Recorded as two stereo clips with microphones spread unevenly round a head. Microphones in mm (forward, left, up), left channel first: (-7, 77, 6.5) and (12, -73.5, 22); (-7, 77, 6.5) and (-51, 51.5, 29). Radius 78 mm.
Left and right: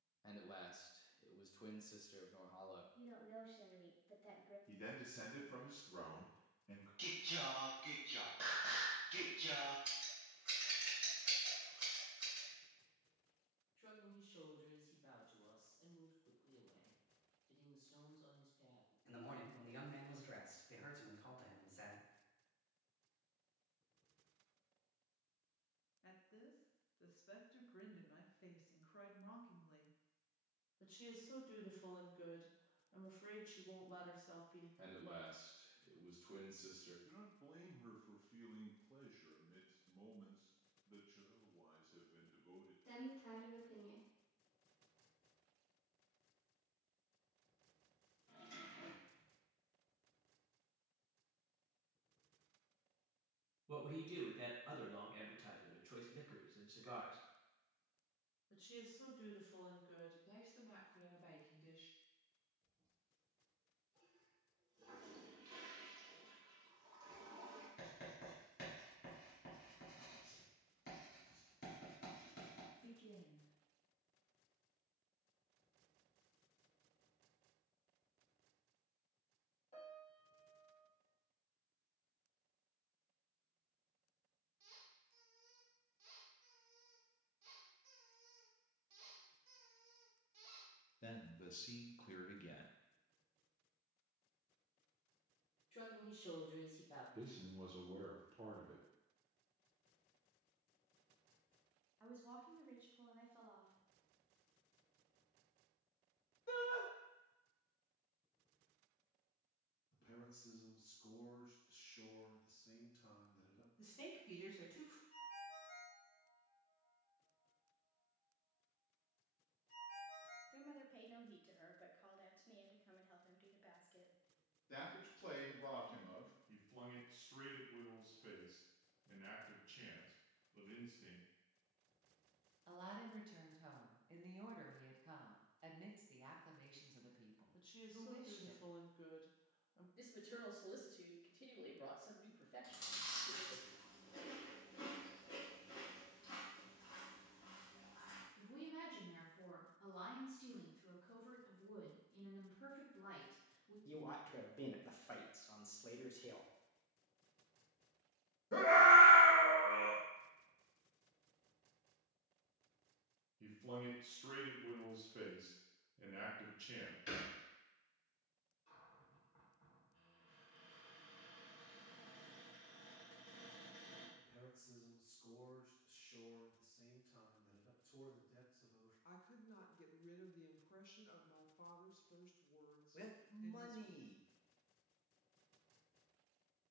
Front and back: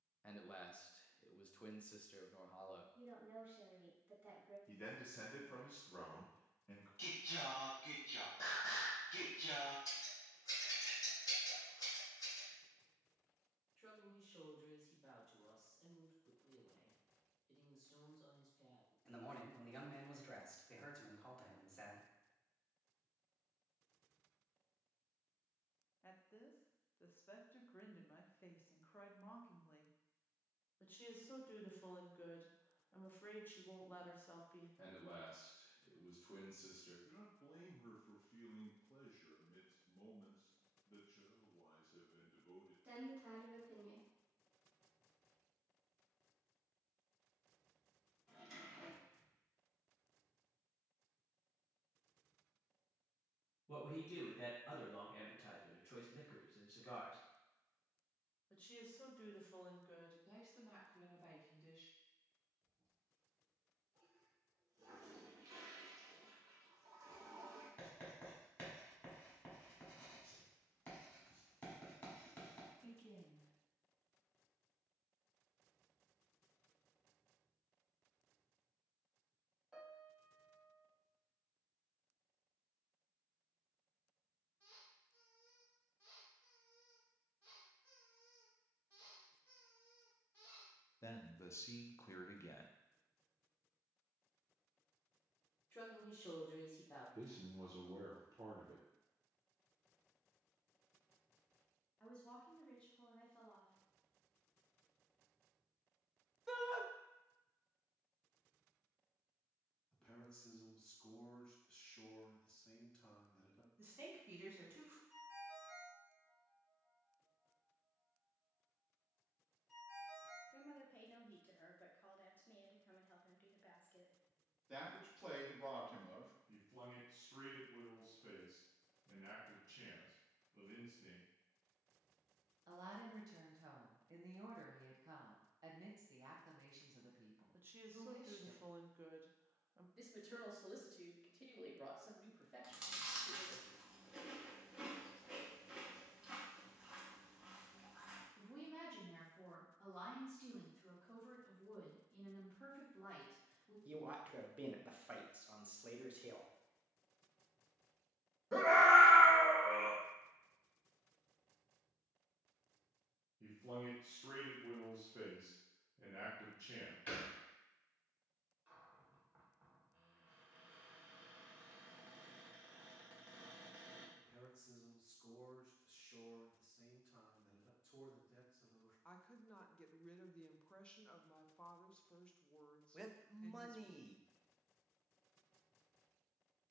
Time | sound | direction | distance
0.2 | a man speaking | 50° left | 0.5 m
3.0 | a woman speaking | 155° left | 1.6 m
4.7 | a man speaking | 70° left | 1.0 m
7.0 | singing | 5° right | 1.2 m
9.8 | scissors | 5° right | 1.3 m
13.8 | a woman speaking | 115° left | 1.8 m
19.1 | a man speaking | 110° left | 1.3 m
26.0 | a woman speaking | 80° left | 0.7 m
30.8 | a woman speaking | 70° left | 0.9 m
34.8 | a man speaking | 25° right | 0.8 m
37.0 | a man speaking | 5° right | 0.6 m
42.8 | a woman speaking | 140° left | 1.1 m
48.3 | a drawer | 125° left | 1.8 m
53.7 | a man speaking | 15° right | 1.3 m
58.5 | a woman speaking | 95° left | 1.3 m
60.2 | a woman speaking | 125° left | 1.9 m
62.6 | a toilet flushing | 150° right | 0.8 m
67.8 | writing | 110° left | 1.6 m
72.8 | a woman speaking | 105° left | 2.0 m
79.7 | a piano | 115° left | 1.0 m
84.6 | a squeak | 65° right | 1.2 m
91.0 | a man speaking | 60° left | 0.5 m
95.7 | a woman speaking | 65° left | 0.9 m
97.2 | a man speaking | 140° right | 0.7 m
102.0 | a woman speaking | straight ahead | 0.7 m
106.5 | a shout | 120° left | 0.7 m
109.9 | a man speaking | 100° left | 1.7 m
113.8 | a woman speaking | 160° left | 1.4 m
115.1 | a ringtone | 145° left | 1.4 m
120.5 | a woman speaking | 25° left | 0.7 m
124.7 | a man speaking | 130° left | 1.5 m
126.5 | a man speaking | 110° right | 1.0 m
132.7 | a woman speaking | 145° right | 0.7 m
137.5 | a woman speaking | 155° left | 0.6 m
140.0 | a woman speaking | 120° left | 1.4 m
142.6 | chewing | 160° left | 0.7 m
148.4 | a woman speaking | 115° left | 1.3 m
153.8 | a man speaking | 125° left | 0.6 m
158.5 | a scream | 105° left | 1.4 m
163.4 | a man speaking | 95° right | 0.7 m
167.1 | a thud | 100° left | 1.7 m
168.7 | a cupboard door | 145° left | 1.2 m
174.2 | a man speaking | 140° left | 1.3 m
179.1 | a woman speaking | 85° left | 0.6 m
182.9 | a man speaking | 110° left | 0.6 m